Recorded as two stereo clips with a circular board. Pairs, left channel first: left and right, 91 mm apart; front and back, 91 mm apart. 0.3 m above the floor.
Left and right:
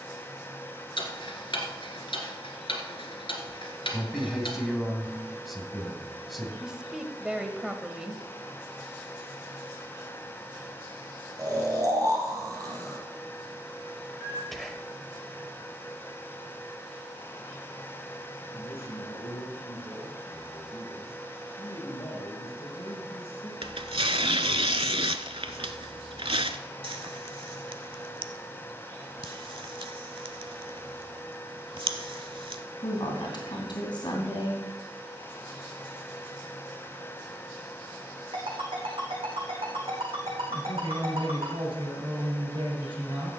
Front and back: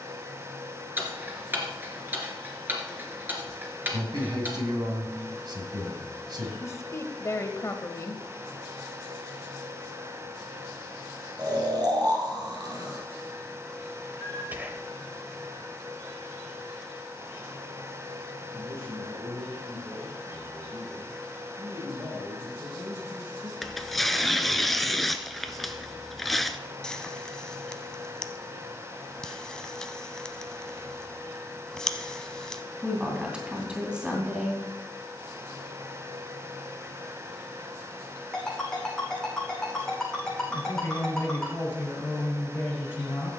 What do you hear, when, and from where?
1.0 s ticking: 110° left, 2.0 m
3.9 s a man speaking: straight behind, 2.5 m
6.6 s a woman speaking: 15° right, 1.1 m
11.4 s snoring: 140° right, 3.5 m
14.5 s whispering: straight behind, 0.9 m
18.5 s a man speaking: 145° left, 6.5 m
23.6 s tearing paper: 90° right, 0.7 m
26.8 s frying: 80° right, 0.7 m
32.8 s a woman speaking: 105° left, 2.5 m
38.3 s a ringtone: 85° right, 6.5 m
40.5 s a woman speaking: 65° right, 5.5 m